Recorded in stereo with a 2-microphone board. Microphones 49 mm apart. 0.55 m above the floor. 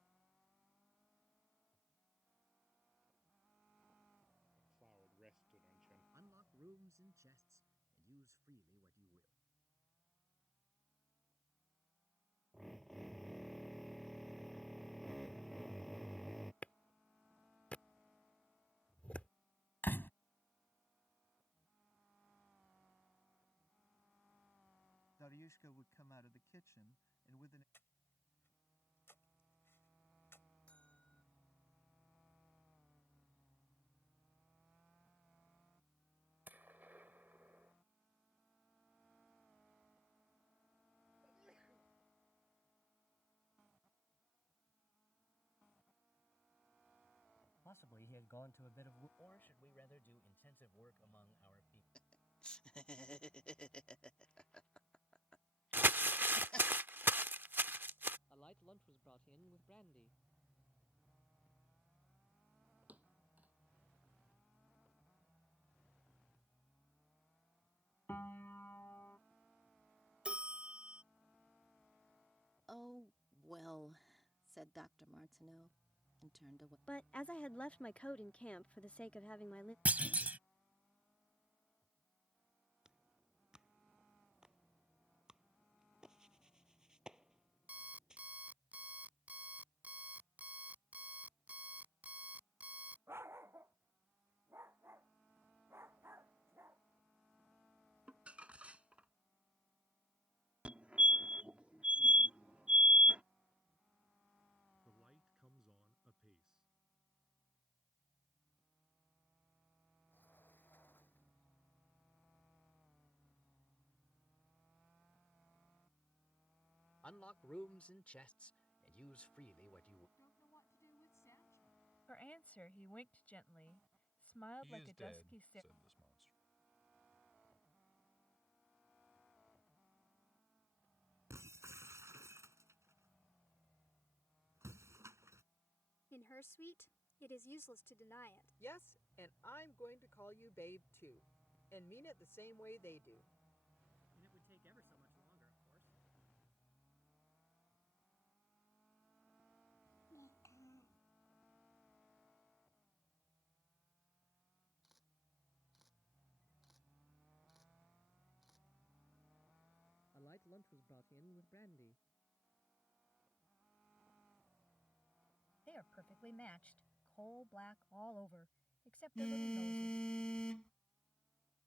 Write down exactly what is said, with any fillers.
The cloud rested on Chen. Unlock rooms and chests and use freely what you will. Daryushka would come out of the kitchen, and with an... Possibly he had gone to a bit of... Or should we rather do intensive work among our people? A light lunch was brought in with brandy. Oh, well, said Doctor Martineau, and turned away. But as I had left my coat in camp for the sake of having my lint... Unlock rooms and chests, and use freely what you... Don't know what to do with Satchel. For answer, he winked gently, smiled he like a dead, dusky stick. Said this monster. In her suite, it is useless to deny it. Yes, and I'm going to call you Babe too, and mean it the same way they do. And it would take ever so much longer, of course. A light lunch was brought in with brandy. They are perfectly matched, coal black all over, except their little noses.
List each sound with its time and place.
4.6 s a man speaking: 10° right (ahead or behind)
6.1 s a man speaking: 80° right
12.5 s a drill: 5° left (ahead or behind)
16.6 s a clap: 30° left (ahead or behind)
19.8 s a door slam: 40° left (ahead or behind)
25.2 s a man speaking: 75° left (ahead or behind)
27.7 s breathing: 55° left (ahead or behind)
30.7 s a buzzer: 25° left (ahead or behind)
36.5 s a gunshot: 35° right (ahead or behind)
41.2 s a sneeze: 15° right (ahead or behind)
47.6 s a man speaking: 65° left (ahead or behind)
49.2 s a man speaking: 40° left (ahead or behind)
52.0 s laughter: 20° left (ahead or behind)
55.7 s crumpling: 45° right (ahead or behind)
58.3 s a man speaking: 20° left (ahead or behind)
62.9 s a thud: 30° right (ahead or behind)
68.1 s a piano: 40° left (ahead or behind)
70.2 s a bell: 20° right (ahead or behind)
72.7 s a woman speaking: centre (ahead or behind)
76.9 s a woman speaking: 25° left (ahead or behind)
79.8 s a clunk: 35° right (ahead or behind)
82.8 s a clap: 15° right (ahead or behind)
87.7 s an alarm clock: 30° right (ahead or behind)
93.1 s a dog barking: 55° right (ahead or behind)
98.1 s crumpling: 25° right (ahead or behind)
100.7 s a fire alarm: 25° right (ahead or behind)
104.8 s a man speaking: 15° right (ahead or behind)
110.1 s a sliding door: 40° left (ahead or behind)
117.0 s a man speaking: 25° left (ahead or behind)
120.2 s a woman speaking: 75° left (ahead or behind)
122.1 s a woman speaking: 30° left (ahead or behind)
124.6 s a man speaking: centre (ahead or behind)
131.3 s breaking glass: 70° right (ahead or behind)
136.1 s a woman speaking: 55° left (ahead or behind)
138.6 s a woman speaking: 55° left (ahead or behind)
144.2 s a man speaking: 45° right (ahead or behind)
149.9 s a child speaking: 85° left
154.8 s a camera shutter: 5° right (ahead or behind)
160.1 s a man speaking: 70° left (ahead or behind)
165.7 s a woman speaking: 30° left (ahead or behind)
169.2 s a phone buzzing: 20° left (ahead or behind)